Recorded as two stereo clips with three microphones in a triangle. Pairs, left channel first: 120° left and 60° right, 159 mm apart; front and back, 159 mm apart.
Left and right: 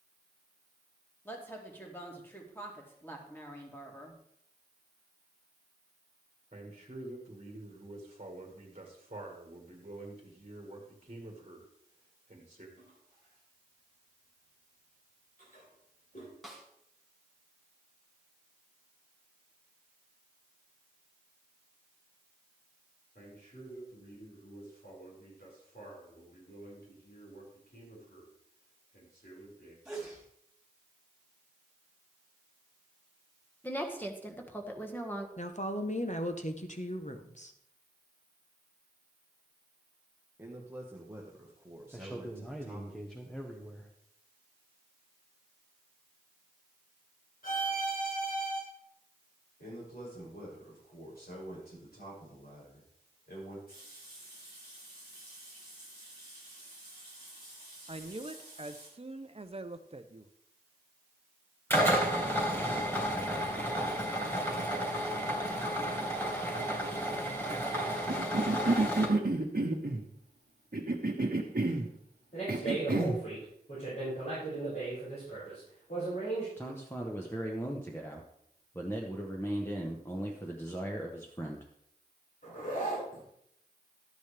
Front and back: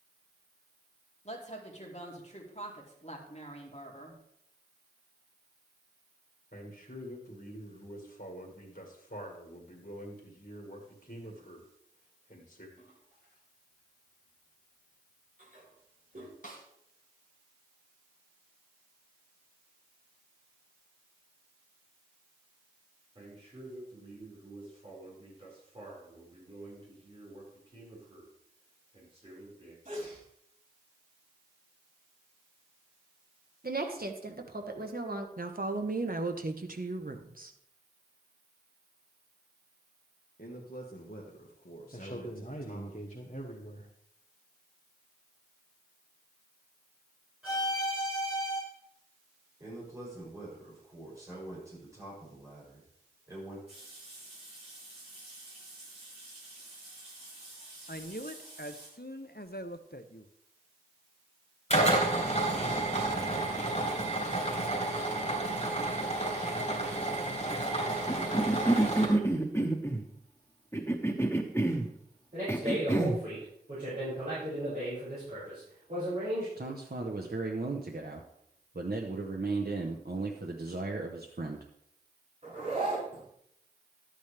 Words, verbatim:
Let's hope that your bones are true prophets, laughed Marion Barber. I am sure that the reader who has followed me thus far will be willing to hear what became of her and Sue. I am sure that the reader who has followed me thus far will be willing to hear what became of her and Sailor Ben. The next instant, the pulpit was no longer. Now follow me, and I will take you to your rooms. In the pleasant weather, of course. I shall deny the engagement everywhere. In the pleasant weather, of course, I went to the top of the ladder and went. I knew it as soon as I looked at you. The next day, the whole fleet, which had been collected in the bay for this purpose, was arranged. Tom's father was very willing to get out, but Ned would have remained in only for the desire of his friend.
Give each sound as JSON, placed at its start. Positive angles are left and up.
{"t": 1.2, "sound": "a woman speaking", "azimuth_deg": 45, "distance_m": 2.5}
{"t": 6.5, "sound": "a man speaking", "azimuth_deg": -15, "distance_m": 1.9}
{"t": 12.8, "sound": "a toilet flushing", "azimuth_deg": 150, "distance_m": 4.0}
{"t": 16.4, "sound": "a snare drum", "azimuth_deg": 30, "distance_m": 1.8}
{"t": 23.1, "sound": "a man speaking", "azimuth_deg": 130, "distance_m": 5.0}
{"t": 29.9, "sound": "a sneeze", "azimuth_deg": -145, "distance_m": 3.5}
{"t": 33.6, "sound": "a woman speaking", "azimuth_deg": -160, "distance_m": 1.4}
{"t": 35.4, "sound": "a woman speaking", "azimuth_deg": 160, "distance_m": 0.9}
{"t": 40.4, "sound": "a man speaking", "azimuth_deg": 15, "distance_m": 1.4}
{"t": 41.9, "sound": "a man speaking", "azimuth_deg": 35, "distance_m": 1.1}
{"t": 47.4, "sound": "a violin", "azimuth_deg": 95, "distance_m": 4.5}
{"t": 49.6, "sound": "a man speaking", "azimuth_deg": 110, "distance_m": 7.0}
{"t": 53.7, "sound": "a running tap", "azimuth_deg": 135, "distance_m": 6.5}
{"t": 57.9, "sound": "a man speaking", "azimuth_deg": -10, "distance_m": 0.7}
{"t": 61.7, "sound": "a drill", "azimuth_deg": 45, "distance_m": 3.0}
{"t": 68.1, "sound": "a cough", "azimuth_deg": -75, "distance_m": 0.9}
{"t": 72.3, "sound": "a man speaking", "azimuth_deg": 145, "distance_m": 6.0}
{"t": 76.6, "sound": "a man speaking", "azimuth_deg": -165, "distance_m": 1.0}
{"t": 82.4, "sound": "a zipper", "azimuth_deg": 140, "distance_m": 6.5}